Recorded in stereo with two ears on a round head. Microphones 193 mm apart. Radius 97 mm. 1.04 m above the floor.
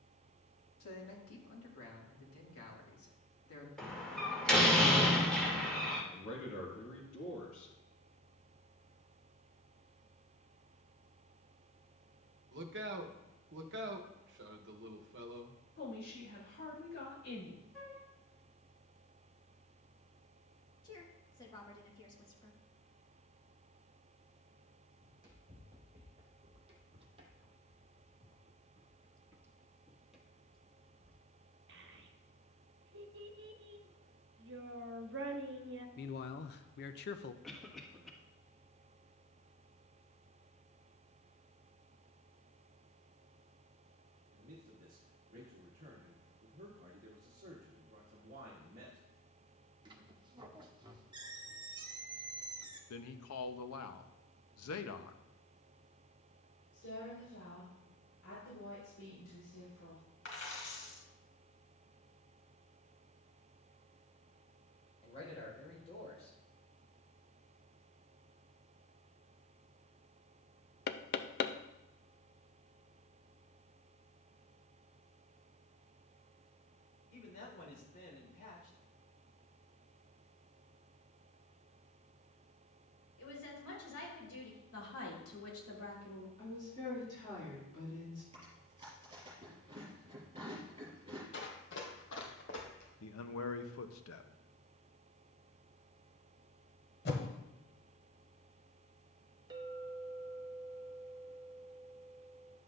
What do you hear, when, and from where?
0.8 s a man speaking: 70° left (ahead or behind), 2 m
3.8 s a door slam: 5° left (ahead or behind), 2.5 m
6.1 s a man speaking: 70° left (ahead or behind), 2.0 m
12.5 s a man speaking: 55° right (ahead or behind), 1.0 m
15.8 s a woman speaking: 55° left (ahead or behind), 4.5 m
17.7 s a flute: centre (ahead or behind), 1.4 m
20.8 s a woman speaking: 20° left (ahead or behind), 1.8 m
25.0 s running footsteps: 25° right (ahead or behind), 3 m; by 31.2 s 5° left (ahead or behind), 1.9 m
31.7 s a child speaking: 60° right (ahead or behind), 1.2 m
36.0 s a man speaking: 50° left (ahead or behind), 0.5 m
37.4 s a cough: centre (ahead or behind), 1.4 m
44.3 s a man speaking: 40° right (ahead or behind), 1.2 m
49.9 s a squeak: 20° right (ahead or behind), 0.8 m
52.9 s a man speaking: 75° left (ahead or behind), 0.8 m
56.7 s a woman speaking: 75° left (ahead or behind), 4 m
60.2 s a dropped coin: 75° left (ahead or behind), 3.5 m
65.0 s a man speaking: 30° left (ahead or behind), 4.5 m
70.9 s knocking: 50° left (ahead or behind), 0.5 m
77.1 s a man speaking: 45° left (ahead or behind), 4 m
83.2 s a woman speaking: 80° left, 4.5 m
84.7 s a woman speaking: 80° left, 2.5 m
86.4 s a woman speaking: 20° left (ahead or behind), 2.5 m
88.3 s chewing: 25° right (ahead or behind), 4.5 m
91.3 s running footsteps: 55° left (ahead or behind), 2.0 m; by 92.9 s 60° left (ahead or behind), 2.5 m
93.0 s a man speaking: 75° left (ahead or behind), 0.8 m
97.0 s a whoosh: 50° left (ahead or behind), 1.5 m
99.5 s a clink: 20° right (ahead or behind), 0.7 m